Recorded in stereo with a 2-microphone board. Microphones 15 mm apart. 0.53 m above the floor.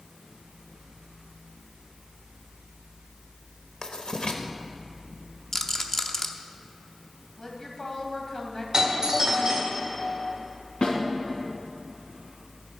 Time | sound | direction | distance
3.8 | writing | 60° left (ahead or behind) | 1.1 m
5.5 | a rattle | 30° left (ahead or behind) | 0.8 m
7.4 | a woman speaking | 30° left (ahead or behind) | 2.5 m
8.7 | a doorbell | 50° right (ahead or behind) | 2.5 m
10.8 | a snare drum | 70° left (ahead or behind) | 4 m